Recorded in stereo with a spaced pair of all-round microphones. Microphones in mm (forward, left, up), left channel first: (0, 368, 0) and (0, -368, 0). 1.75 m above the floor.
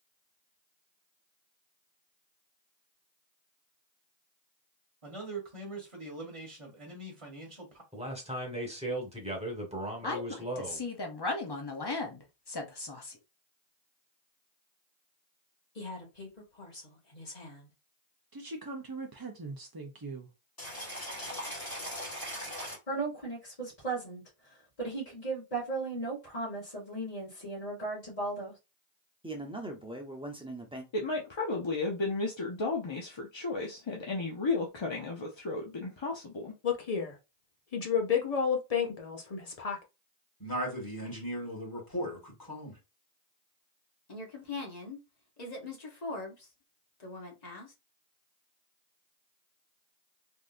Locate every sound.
5.0 s a man speaking: 45° right (ahead or behind), 1.2 m
7.9 s a man speaking: 10° right (ahead or behind), 1.2 m
10.0 s a woman speaking: 35° left (ahead or behind), 0.8 m
15.8 s a woman speaking: 65° left (ahead or behind), 1.7 m
18.3 s a woman speaking: 35° right (ahead or behind), 0.5 m
20.6 s boiling: 30° left (ahead or behind), 2 m
22.9 s a woman speaking: 55° left (ahead or behind), 1.6 m
29.2 s a man speaking: 10° right (ahead or behind), 0.8 m
30.9 s a woman speaking: 40° left (ahead or behind), 0.6 m
36.6 s a woman speaking: 55° left (ahead or behind), 1.0 m
40.4 s a man speaking: 30° left (ahead or behind), 1.9 m
44.1 s a woman speaking: 65° left (ahead or behind), 1.4 m